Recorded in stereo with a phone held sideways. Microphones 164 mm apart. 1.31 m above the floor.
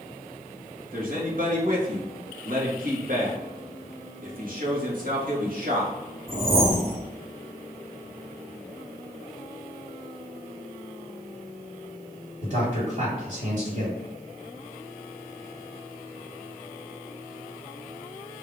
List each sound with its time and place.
0.8 s a man speaking: 60° right (ahead or behind), 1.5 m
6.3 s a whoosh: 40° right (ahead or behind), 1.9 m
12.4 s a man speaking: 50° right (ahead or behind), 2 m